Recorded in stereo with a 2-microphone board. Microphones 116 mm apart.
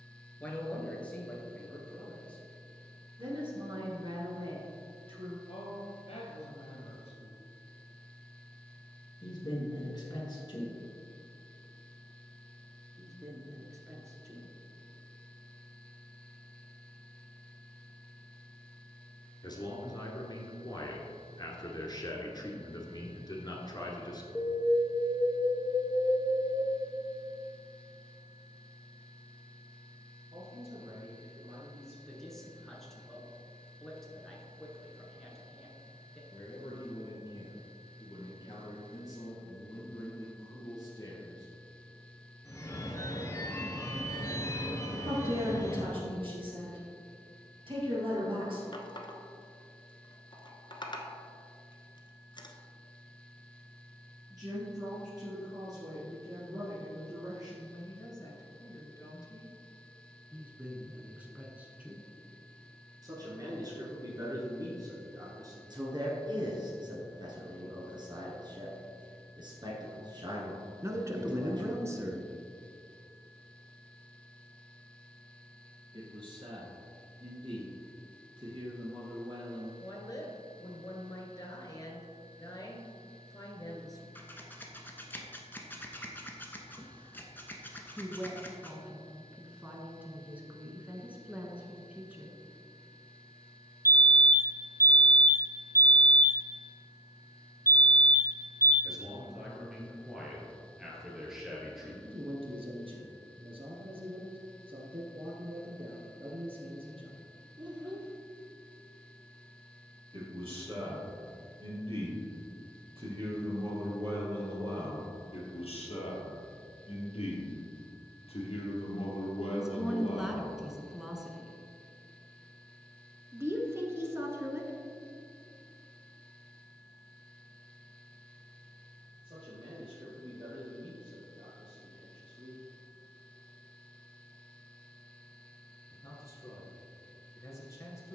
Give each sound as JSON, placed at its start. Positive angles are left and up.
{"t": 0.4, "sound": "a man speaking", "side_deg": 10, "distance_m": 1.9}
{"t": 3.2, "sound": "a woman speaking", "side_deg": -45, "distance_m": 1.8}
{"t": 5.5, "sound": "a man speaking", "side_deg": 60, "distance_m": 2.5}
{"t": 9.2, "sound": "a man speaking", "side_deg": 35, "distance_m": 2.5}
{"t": 13.0, "sound": "a man speaking", "side_deg": -25, "distance_m": 1.8}
{"t": 19.4, "sound": "a man speaking", "side_deg": 35, "distance_m": 1.4}
{"t": 24.4, "sound": "an alarm", "side_deg": 5, "distance_m": 0.8}
{"t": 30.3, "sound": "a man speaking", "side_deg": -55, "distance_m": 3.0}
{"t": 32.1, "sound": "a man speaking", "side_deg": 5, "distance_m": 1.8}
{"t": 36.3, "sound": "a man speaking", "side_deg": 30, "distance_m": 2.5}
{"t": 42.5, "sound": "a phone ringing", "side_deg": 25, "distance_m": 1.0}
{"t": 45.0, "sound": "a woman speaking", "side_deg": -45, "distance_m": 3.0}
{"t": 48.7, "sound": "a running tap", "side_deg": 40, "distance_m": 0.9}
{"t": 54.3, "sound": "a woman speaking", "side_deg": -35, "distance_m": 2.0}
{"t": 57.7, "sound": "a woman speaking", "side_deg": 30, "distance_m": 1.9}
{"t": 60.3, "sound": "a man speaking", "side_deg": -10, "distance_m": 1.2}
{"t": 63.0, "sound": "a man speaking", "side_deg": -30, "distance_m": 2.0}
{"t": 65.7, "sound": "a man speaking", "side_deg": -40, "distance_m": 1.7}
{"t": 70.8, "sound": "a man speaking", "side_deg": -25, "distance_m": 1.1}
{"t": 75.9, "sound": "a man speaking", "side_deg": -45, "distance_m": 1.6}
{"t": 79.8, "sound": "a woman speaking", "side_deg": 30, "distance_m": 1.5}
{"t": 84.2, "sound": "scissors", "side_deg": 15, "distance_m": 0.9}
{"t": 88.0, "sound": "a woman speaking", "side_deg": -10, "distance_m": 1.3}
{"t": 93.8, "sound": "a fire alarm", "side_deg": -20, "distance_m": 2.5}
{"t": 98.8, "sound": "a man speaking", "side_deg": -5, "distance_m": 2.5}
{"t": 102.0, "sound": "a man speaking", "side_deg": -50, "distance_m": 1.8}
{"t": 107.6, "sound": "a child speaking", "side_deg": -40, "distance_m": 2.0}
{"t": 110.1, "sound": "a man speaking", "side_deg": -50, "distance_m": 3.0}
{"t": 115.3, "sound": "a man speaking", "side_deg": 55, "distance_m": 2.5}
{"t": 119.5, "sound": "a woman speaking", "side_deg": -5, "distance_m": 1.1}
{"t": 123.3, "sound": "a woman speaking", "side_deg": -20, "distance_m": 1.2}
{"t": 129.2, "sound": "a man speaking", "side_deg": -50, "distance_m": 2.5}
{"t": 135.9, "sound": "a man speaking", "side_deg": 25, "distance_m": 1.6}